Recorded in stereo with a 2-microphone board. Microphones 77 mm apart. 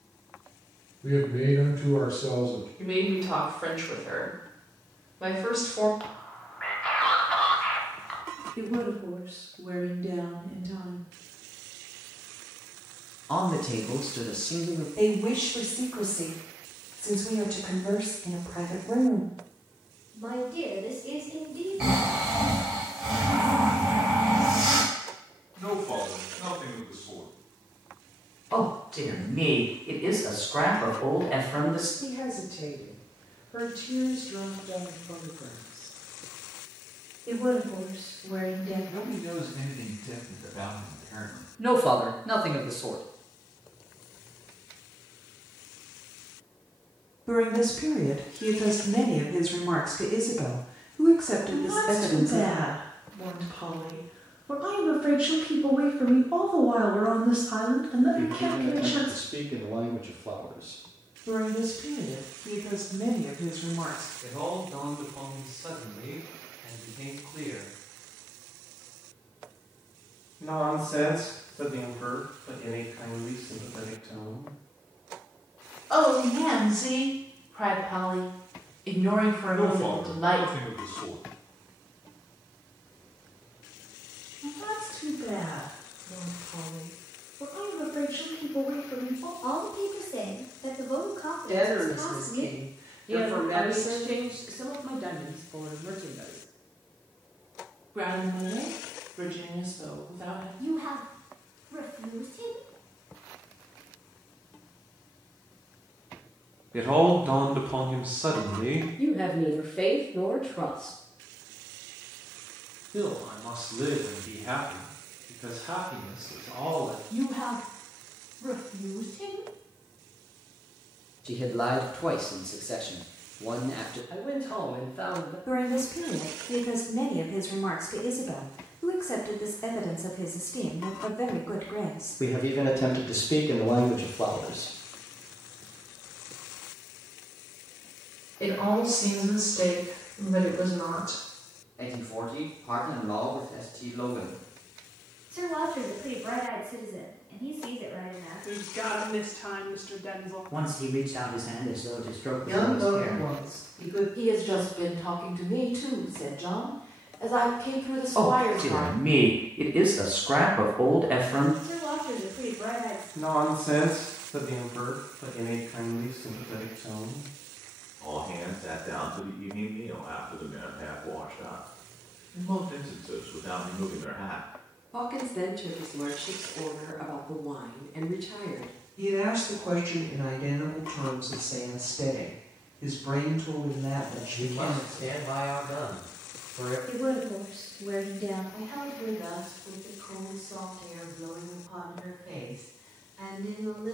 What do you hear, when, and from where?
1.0 s a man speaking: 45° left (ahead or behind), 1.7 m
2.8 s a woman speaking: 5° right (ahead or behind), 1.8 m
6.0 s a man speaking: 15° left (ahead or behind), 0.8 m
8.6 s a woman speaking: 30° right (ahead or behind), 1.0 m
13.3 s a man speaking: 15° left (ahead or behind), 0.6 m
15.0 s a woman speaking: 15° left (ahead or behind), 2.5 m
20.1 s a woman speaking: 20° right (ahead or behind), 1.7 m
21.8 s snoring: 10° right (ahead or behind), 1.7 m
25.6 s a man speaking: 10° left (ahead or behind), 2 m
28.5 s a man speaking: centre (ahead or behind), 2 m
32.0 s a woman speaking: 35° left (ahead or behind), 1.2 m
37.3 s a woman speaking: 5° right (ahead or behind), 2 m
38.9 s a man speaking: 50° left (ahead or behind), 1.8 m
41.6 s a man speaking: centre (ahead or behind), 0.8 m
47.3 s a woman speaking: 5° left (ahead or behind), 0.8 m
51.5 s a woman speaking: 15° right (ahead or behind), 1.0 m
58.2 s a man speaking: 35° right (ahead or behind), 1.0 m
61.3 s a woman speaking: 40° left (ahead or behind), 0.9 m
64.2 s a man speaking: 5° right (ahead or behind), 2.0 m
70.4 s a man speaking: 5° left (ahead or behind), 1.7 m
75.9 s a woman speaking: 5° left (ahead or behind), 1.5 m
79.5 s a man speaking: 20° left (ahead or behind), 0.8 m
84.4 s a woman speaking: 30° left (ahead or behind), 1.6 m
89.4 s a woman speaking: 60° left (ahead or behind), 1.3 m
91.5 s a woman speaking: 40° right (ahead or behind), 1.1 m
93.1 s a woman speaking: 15° right (ahead or behind), 0.8 m
98.0 s a woman speaking: 20° right (ahead or behind), 1.1 m
100.6 s a woman speaking: 30° right (ahead or behind), 1.1 m
106.7 s a man speaking: 20° right (ahead or behind), 0.8 m
109.0 s a woman speaking: 10° left (ahead or behind), 0.9 m
112.9 s a man speaking: 15° right (ahead or behind), 1.0 m
117.1 s a woman speaking: 15° left (ahead or behind), 1.8 m
121.2 s a man speaking: 10° left (ahead or behind), 0.7 m
124.1 s a man speaking: 20° left (ahead or behind), 1.0 m
125.5 s a woman speaking: 35° left (ahead or behind), 0.9 m
132.2 s a man speaking: 40° left (ahead or behind), 0.8 m
138.4 s a woman speaking: 40° left (ahead or behind), 1.8 m
141.8 s a man speaking: 35° left (ahead or behind), 1.3 m
145.3 s a woman speaking: 20° right (ahead or behind), 2 m
148.4 s a woman speaking: 25° left (ahead or behind), 0.6 m
150.5 s a man speaking: 10° right (ahead or behind), 0.8 m
152.4 s a man speaking: 25° left (ahead or behind), 2.5 m
154.2 s a woman speaking: 30° left (ahead or behind), 2 m
158.2 s a man speaking: 20° right (ahead or behind), 0.9 m
161.6 s a woman speaking: 35° right (ahead or behind), 1.2 m
163.2 s a man speaking: 20° left (ahead or behind), 1.2 m
168.0 s a man speaking: 15° left (ahead or behind), 2.0 m
174.9 s a woman speaking: centre (ahead or behind), 1.0 m
179.0 s a woman speaking: 30° right (ahead or behind), 1.4 m
184.3 s a man speaking: 50° left (ahead or behind), 1.4 m
186.9 s a woman speaking: 10° left (ahead or behind), 2 m
188.5 s a woman speaking: 15° right (ahead or behind), 2.5 m